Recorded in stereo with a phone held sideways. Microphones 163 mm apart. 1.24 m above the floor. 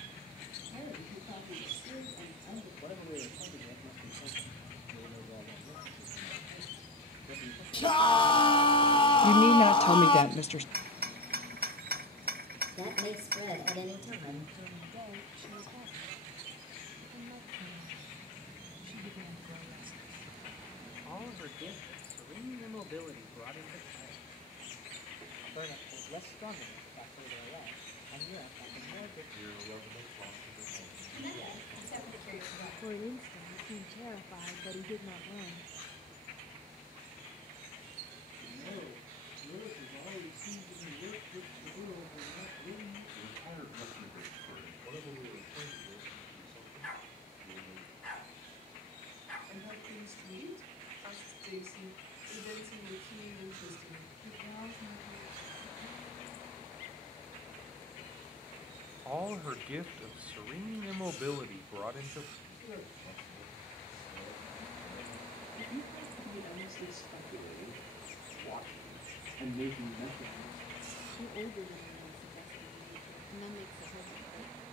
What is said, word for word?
You need not tell me that, Mister That may spread at any time. All of her gifts, serene immobility brought into play. Bernard was less stronger after they arrived, and Europe had been more difficult. For an instant, he seemed terrified, but he did not run. No, Europe has always seemed to be work with the world and not winning. The entire messenger story, whatever we were thinking of, and have things to eat? Asked Stacy, evincing a keen interest in it. All her gift of serene immobility brought into play. If you have to be honestly speculating, watching, and making measurements, you're older than me, suggested, and that makes it hard.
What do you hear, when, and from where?
0.7 s a woman speaking: 30° left (ahead or behind), 8.5 m
2.8 s a man speaking: 50° left (ahead or behind), 3 m
7.7 s a scream: 35° left (ahead or behind), 1.7 m
9.2 s a woman speaking: 45° left (ahead or behind), 0.7 m
10.7 s a rattle: 85° right, 0.7 m
12.8 s a woman speaking: 25° right (ahead or behind), 6 m
14.6 s a woman speaking: 35° right (ahead or behind), 1.5 m
21.1 s a man speaking: 10° left (ahead or behind), 1.3 m
25.5 s a man speaking: 40° left (ahead or behind), 1.7 m
29.3 s a man speaking: 10° left (ahead or behind), 4 m
31.1 s a woman speaking: 65° left (ahead or behind), 9 m
32.8 s a woman speaking: 25° left (ahead or behind), 0.8 m
38.4 s a man speaking: 30° left (ahead or behind), 9 m
43.1 s a man speaking: 25° left (ahead or behind), 8.5 m
44.8 s a man speaking: 5° left (ahead or behind), 4.5 m
46.8 s a dog barking: 5° left (ahead or behind), 6 m
49.5 s a woman speaking: 15° right (ahead or behind), 5 m
54.2 s a woman speaking: 35° left (ahead or behind), 9 m
59.0 s a man speaking: 10° right (ahead or behind), 0.9 m
62.5 s a man speaking: 20° left (ahead or behind), 7 m
65.5 s a woman speaking: 45° left (ahead or behind), 9.5 m
71.2 s a woman speaking: 55° left (ahead or behind), 2 m